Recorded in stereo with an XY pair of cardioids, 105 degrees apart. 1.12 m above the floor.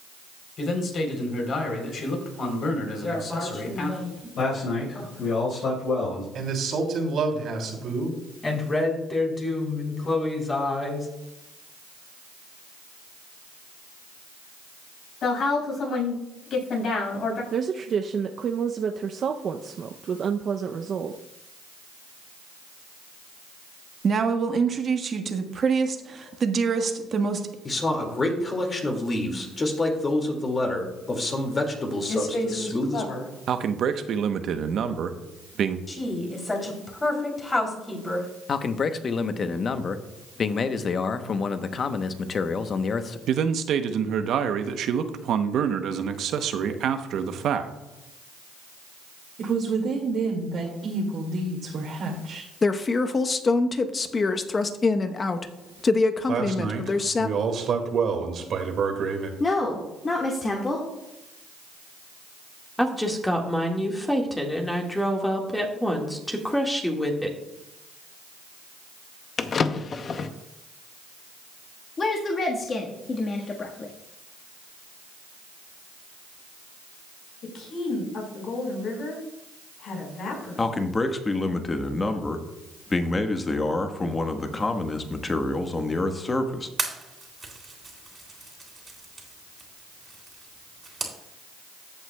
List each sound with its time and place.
0.6 s a man speaking: 50° left, 3.5 m
3.0 s a man speaking: 30° left, 3 m
4.4 s a man speaking: 60° left, 4.5 m
6.3 s a man speaking: 60° right, 3 m
8.4 s a woman speaking: 30° left, 4 m
15.2 s a woman speaking: 60° left, 6 m
17.5 s a woman speaking: 50° right, 0.6 m
24.0 s a woman speaking: 45° right, 1.4 m
27.6 s a man speaking: 35° left, 2 m
32.1 s a woman speaking: 65° left, 3 m
33.5 s a man speaking: 60° right, 0.9 m
35.9 s a woman speaking: 25° left, 3 m
38.5 s a man speaking: 45° left, 0.9 m
43.3 s a man speaking: 70° right, 0.8 m
49.4 s a woman speaking: 55° right, 2 m
52.6 s a woman speaking: 35° left, 0.9 m
56.3 s a man speaking: 60° right, 1.9 m
59.4 s a woman speaking: 30° left, 1.8 m
62.8 s a woman speaking: 5° left, 1.8 m
69.4 s a drawer: 45° left, 0.7 m
72.0 s a woman speaking: 40° left, 1.5 m
77.4 s a woman speaking: 65° left, 4.5 m
80.6 s a man speaking: 25° left, 1.3 m
86.8 s a pop: 25° right, 3 m